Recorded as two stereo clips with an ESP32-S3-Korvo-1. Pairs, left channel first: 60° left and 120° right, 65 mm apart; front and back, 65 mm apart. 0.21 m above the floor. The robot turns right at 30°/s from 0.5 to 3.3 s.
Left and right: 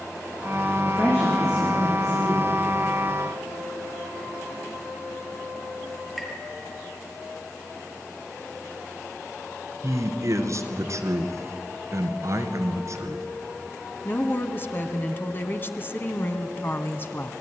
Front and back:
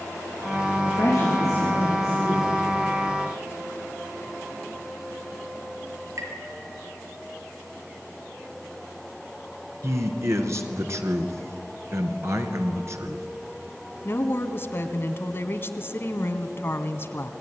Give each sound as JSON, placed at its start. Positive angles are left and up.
{"t": 0.8, "sound": "a woman speaking", "azimuth_deg": 5, "distance_m": 9.0}
{"t": 6.2, "sound": "tapping", "azimuth_deg": 150, "distance_m": 4.5}
{"t": 9.8, "sound": "a man speaking", "azimuth_deg": -150, "distance_m": 2.0}
{"t": 14.1, "sound": "a woman speaking", "azimuth_deg": 25, "distance_m": 1.5}